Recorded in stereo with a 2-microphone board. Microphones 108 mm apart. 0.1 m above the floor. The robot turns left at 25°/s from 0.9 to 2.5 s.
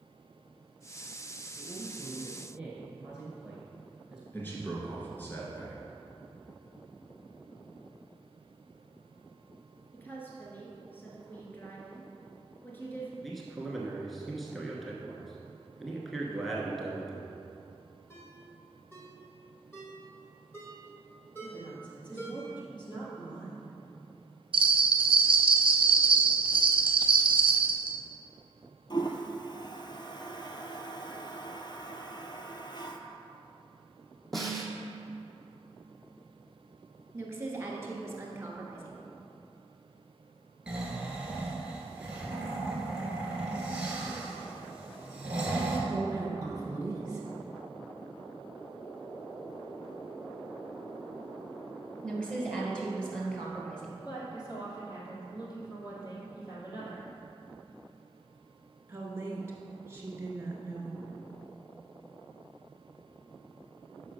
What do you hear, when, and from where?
1.6 s a man speaking: 20° right (ahead or behind), 1.6 m; by 4.2 s 10° right (ahead or behind), 1.6 m
4.3 s a man speaking: 20° left (ahead or behind), 1.5 m
9.9 s a woman speaking: 20° left (ahead or behind), 1.6 m
13.2 s a man speaking: centre (ahead or behind), 1.1 m
18.1 s a ringtone: 20° left (ahead or behind), 2 m
21.4 s a woman speaking: 45° left (ahead or behind), 2.5 m
24.5 s a bell: 55° right (ahead or behind), 0.8 m
28.9 s a toilet flushing: 45° left (ahead or behind), 0.6 m
34.3 s a snare drum: centre (ahead or behind), 0.9 m
37.1 s a woman speaking: 25° right (ahead or behind), 1.2 m
40.7 s snoring: 10° right (ahead or behind), 1.5 m
45.9 s a woman speaking: 20° right (ahead or behind), 1.2 m
52.0 s a woman speaking: 10° left (ahead or behind), 1.9 m
54.0 s a woman speaking: 40° left (ahead or behind), 2.5 m
58.9 s a woman speaking: 25° right (ahead or behind), 1.3 m